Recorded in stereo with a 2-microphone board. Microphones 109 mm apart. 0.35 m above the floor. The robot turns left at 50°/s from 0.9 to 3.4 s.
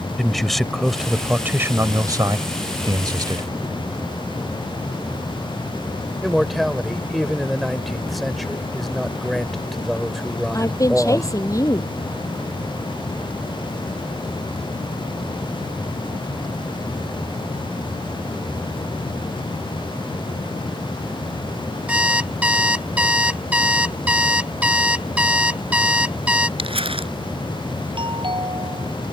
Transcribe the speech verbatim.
Didn't you sit close to the partition on your side? He insisted. Immortality, even in the nineteenth century, is not granted to those who run. I've been all. chasing you.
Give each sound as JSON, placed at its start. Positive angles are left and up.
{"t": 0.2, "sound": "a man speaking", "azimuth_deg": 5}
{"t": 6.2, "sound": "a man speaking", "side_deg": 0}
{"t": 10.5, "sound": "a woman speaking", "side_deg": 35}
{"t": 21.9, "sound": "an alarm clock", "side_deg": -10}
{"t": 26.6, "sound": "crumpling", "side_deg": -65}
{"t": 28.0, "sound": "a doorbell", "side_deg": -55}